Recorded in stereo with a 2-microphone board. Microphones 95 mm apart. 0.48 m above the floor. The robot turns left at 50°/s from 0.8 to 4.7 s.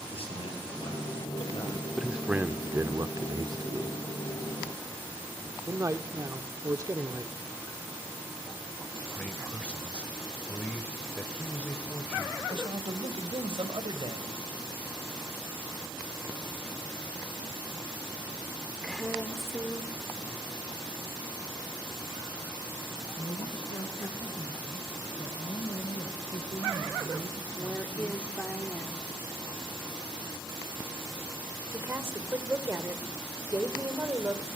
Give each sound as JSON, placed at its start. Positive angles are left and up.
{"t": 0.1, "sound": "a man speaking", "azimuth_deg": 100, "distance_m": 9.0}
{"t": 2.0, "sound": "a man speaking", "azimuth_deg": -5, "distance_m": 0.9}
{"t": 5.7, "sound": "a man speaking", "side_deg": -35, "distance_m": 0.9}
{"t": 9.2, "sound": "a man speaking", "side_deg": 15, "distance_m": 2.0}
{"t": 12.5, "sound": "a man speaking", "side_deg": -60, "distance_m": 2.5}
{"t": 18.8, "sound": "a woman speaking", "side_deg": 5, "distance_m": 1.6}
{"t": 23.2, "sound": "a woman speaking", "side_deg": 60, "distance_m": 6.0}
{"t": 27.6, "sound": "a woman speaking", "side_deg": 20, "distance_m": 1.4}
{"t": 31.7, "sound": "a woman speaking", "side_deg": -25, "distance_m": 2.0}